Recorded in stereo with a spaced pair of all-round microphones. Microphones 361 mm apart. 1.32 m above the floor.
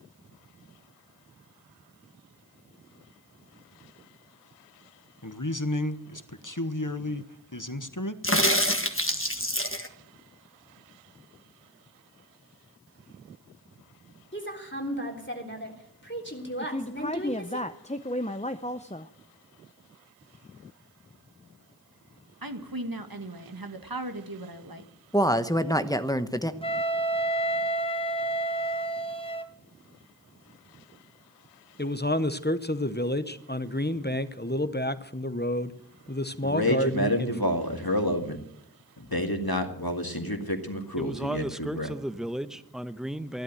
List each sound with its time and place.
5.2 s a man speaking: 60° left (ahead or behind), 1.1 m
8.2 s a crack: 35° left (ahead or behind), 1.4 m
14.3 s a woman speaking: 30° left (ahead or behind), 3.5 m
16.6 s a woman speaking: 20° left (ahead or behind), 0.6 m
22.4 s a woman speaking: 75° right (ahead or behind), 1.8 m
25.1 s a woman speaking: 10° left (ahead or behind), 1.0 m
26.6 s a flute: 15° left (ahead or behind), 1.0 m
31.8 s a man speaking: 30° left (ahead or behind), 0.9 m
36.4 s a man speaking: 80° left, 2 m
41.0 s a man speaking: centre (ahead or behind), 0.8 m